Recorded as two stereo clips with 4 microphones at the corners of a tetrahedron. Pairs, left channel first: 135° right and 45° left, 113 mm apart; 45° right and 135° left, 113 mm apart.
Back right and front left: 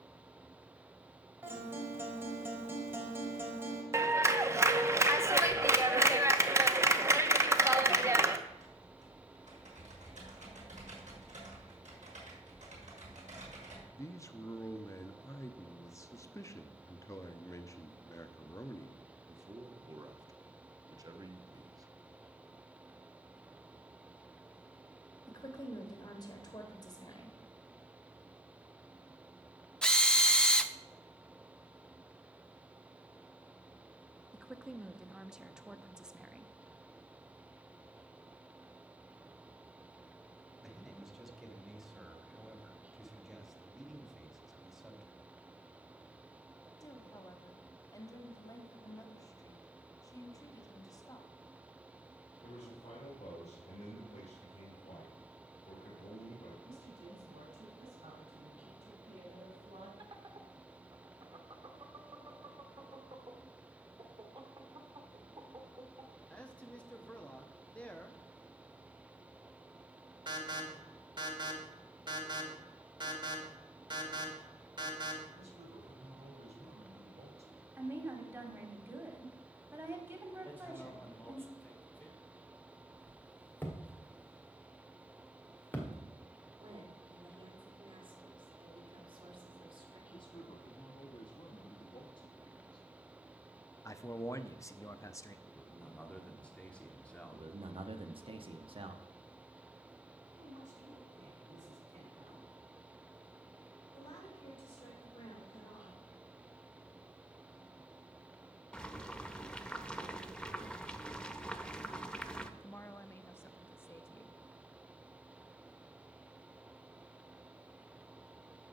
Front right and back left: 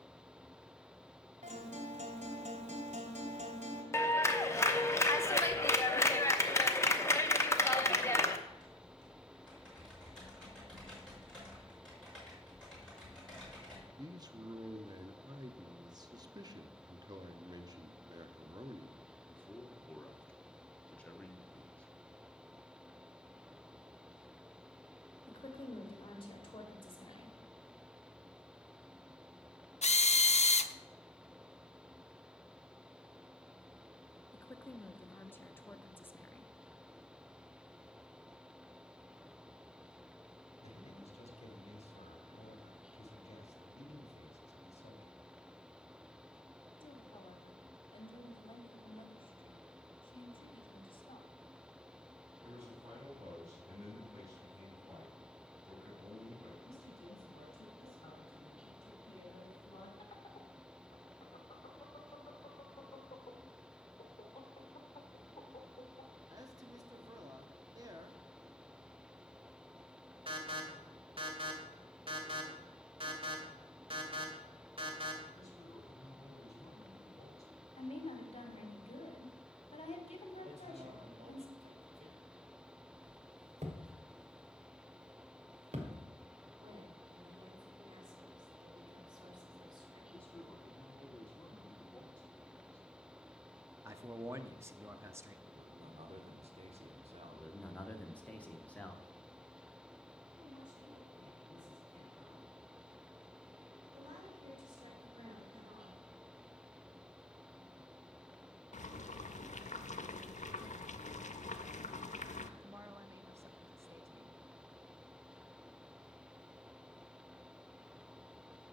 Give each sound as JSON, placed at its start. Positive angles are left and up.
{"t": 1.4, "sound": "a guitar", "azimuth_deg": 120, "distance_m": 2.5}
{"t": 3.9, "sound": "a clap", "azimuth_deg": 0, "distance_m": 0.8}
{"t": 8.5, "sound": "typing on a keyboard", "azimuth_deg": 40, "distance_m": 6.0}
{"t": 13.9, "sound": "a man speaking", "azimuth_deg": 170, "distance_m": 0.7}
{"t": 19.3, "sound": "a man speaking", "azimuth_deg": 25, "distance_m": 0.9}
{"t": 25.3, "sound": "a woman speaking", "azimuth_deg": -90, "distance_m": 1.2}
{"t": 29.8, "sound": "a drill", "azimuth_deg": -50, "distance_m": 0.6}
{"t": 34.3, "sound": "a woman speaking", "azimuth_deg": -30, "distance_m": 0.5}
{"t": 40.6, "sound": "a man speaking", "azimuth_deg": -40, "distance_m": 1.3}
{"t": 46.8, "sound": "a woman speaking", "azimuth_deg": -80, "distance_m": 1.3}
{"t": 52.4, "sound": "a man speaking", "azimuth_deg": -160, "distance_m": 4.0}
{"t": 56.6, "sound": "a woman speaking", "azimuth_deg": 15, "distance_m": 4.5}
{"t": 60.0, "sound": "laughter", "azimuth_deg": 0, "distance_m": 2.0}
{"t": 66.3, "sound": "a man speaking", "azimuth_deg": 155, "distance_m": 1.0}
{"t": 70.3, "sound": "an alarm", "azimuth_deg": 95, "distance_m": 2.0}
{"t": 75.3, "sound": "a man speaking", "azimuth_deg": 15, "distance_m": 3.5}
{"t": 77.8, "sound": "a woman speaking", "azimuth_deg": -25, "distance_m": 1.6}
{"t": 80.5, "sound": "hammering", "azimuth_deg": 150, "distance_m": 1.8}
{"t": 86.6, "sound": "a woman speaking", "azimuth_deg": 85, "distance_m": 2.5}
{"t": 90.1, "sound": "a man speaking", "azimuth_deg": -120, "distance_m": 1.0}
{"t": 93.8, "sound": "a man speaking", "azimuth_deg": 180, "distance_m": 0.6}
{"t": 95.5, "sound": "a man speaking", "azimuth_deg": 145, "distance_m": 1.4}
{"t": 97.3, "sound": "a man speaking", "azimuth_deg": 30, "distance_m": 0.7}
{"t": 100.4, "sound": "a man speaking", "azimuth_deg": 35, "distance_m": 5.5}
{"t": 103.9, "sound": "a woman speaking", "azimuth_deg": -175, "distance_m": 3.0}
{"t": 108.7, "sound": "boiling", "azimuth_deg": -55, "distance_m": 0.6}
{"t": 112.6, "sound": "a woman speaking", "azimuth_deg": 170, "distance_m": 0.6}